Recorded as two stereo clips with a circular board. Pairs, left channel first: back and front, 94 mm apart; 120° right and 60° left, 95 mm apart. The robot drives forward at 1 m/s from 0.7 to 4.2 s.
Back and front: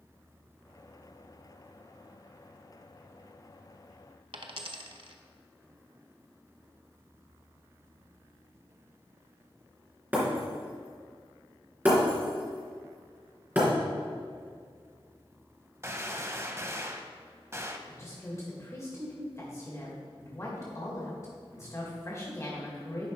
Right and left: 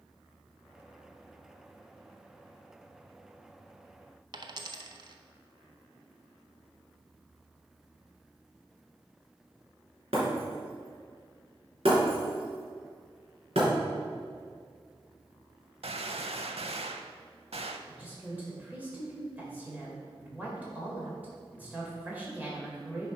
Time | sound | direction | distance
4.3 | a dropped coin | 20° left | 0.7 m
10.1 | breaking glass | 70° left | 3 m
15.8 | a gunshot | 60° left | 0.6 m
17.9 | a woman speaking | 130° left | 2.0 m